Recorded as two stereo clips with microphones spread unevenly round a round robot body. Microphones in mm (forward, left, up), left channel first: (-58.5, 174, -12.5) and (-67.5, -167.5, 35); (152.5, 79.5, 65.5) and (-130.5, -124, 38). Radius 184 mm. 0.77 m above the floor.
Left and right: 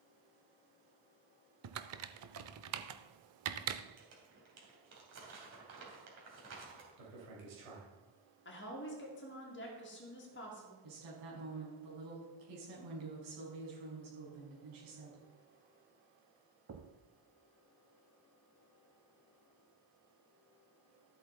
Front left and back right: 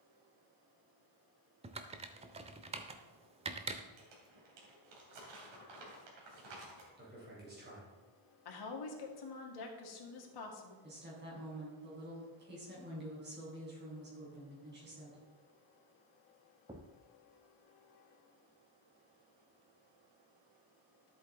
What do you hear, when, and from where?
1.6 s typing on a keyboard: 70° right, 0.6 m
4.0 s crumpling: 140° right, 3 m
7.0 s a man speaking: 80° right, 4 m
8.4 s a woman speaking: 35° left, 1.9 m
10.8 s a woman speaking: 85° right, 5.5 m
16.7 s a thud: 65° right, 1.2 m